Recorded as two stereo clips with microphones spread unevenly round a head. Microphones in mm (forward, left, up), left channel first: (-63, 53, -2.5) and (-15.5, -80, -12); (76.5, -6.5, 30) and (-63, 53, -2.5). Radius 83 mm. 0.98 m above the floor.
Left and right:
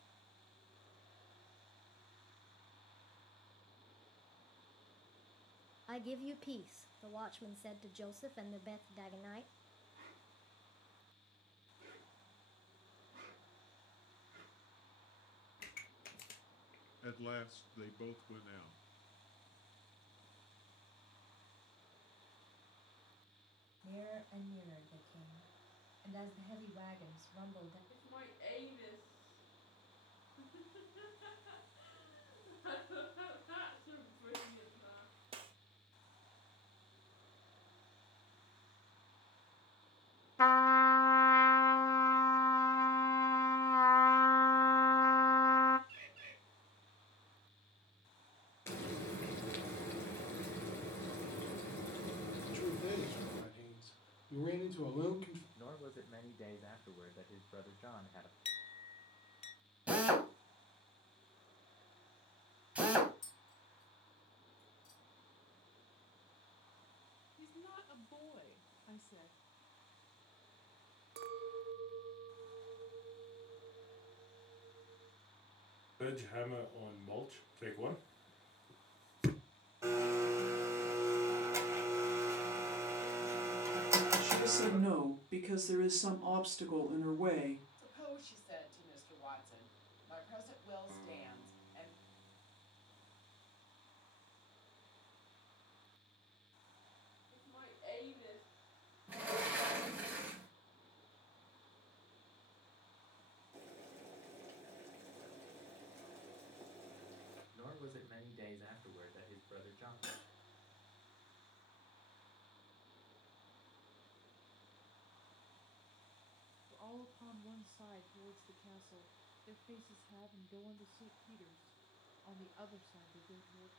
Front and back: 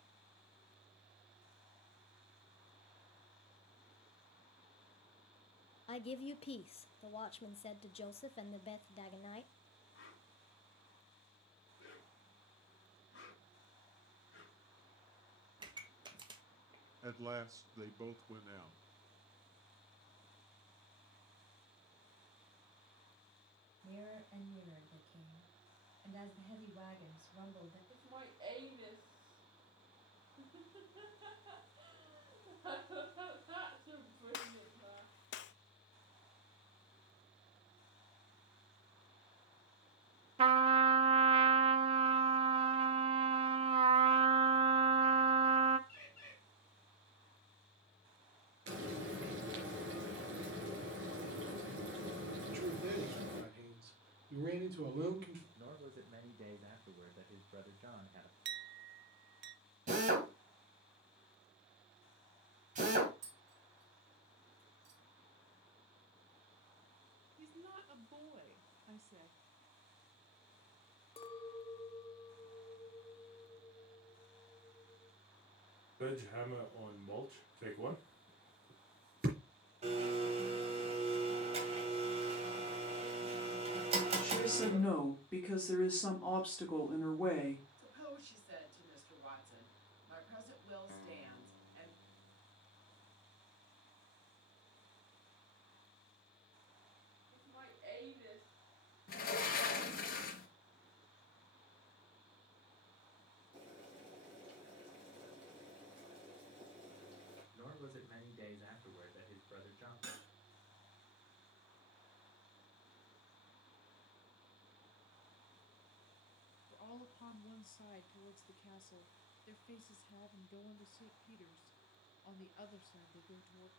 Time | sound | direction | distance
5.9 | a woman speaking | 5° left | 0.6 m
9.9 | a whoosh | 25° right | 2.0 m
15.6 | a pop | 115° left | 1.4 m
17.0 | a man speaking | 90° left | 0.6 m
23.8 | a woman speaking | 140° right | 4.5 m
27.9 | laughter | 100° left | 1.6 m
34.3 | a gunshot | 10° right | 0.6 m
40.4 | a trumpet | 120° left | 0.5 m
45.9 | a bird | 100° right | 2.5 m
48.7 | frying | 175° right | 3 m
52.4 | a man speaking | 165° left | 3 m
55.5 | a man speaking | straight behind | 1.0 m
58.5 | a clink | 160° left | 0.9 m
59.9 | a drill | 150° right | 3.5 m
63.2 | tapping | 170° left | 5 m
67.4 | a woman speaking | 155° left | 1.1 m
71.2 | a clink | 85° right | 0.5 m
76.0 | hammering | 160° right | 4 m
79.8 | a blender | 140° right | 1.7 m
84.2 | a woman speaking | 105° right | 2.5 m
87.8 | a woman speaking | 170° left | 5 m
90.9 | a guitar | 10° right | 2 m
97.3 | laughter | 170° left | 2 m
99.1 | a sliding door | 5° left | 1.3 m
103.5 | boiling | 140° right | 3.5 m
107.5 | a man speaking | 130° right | 3 m
110.0 | cutlery clinking | 165° left | 3 m
116.7 | a woman speaking | 10° left | 1.2 m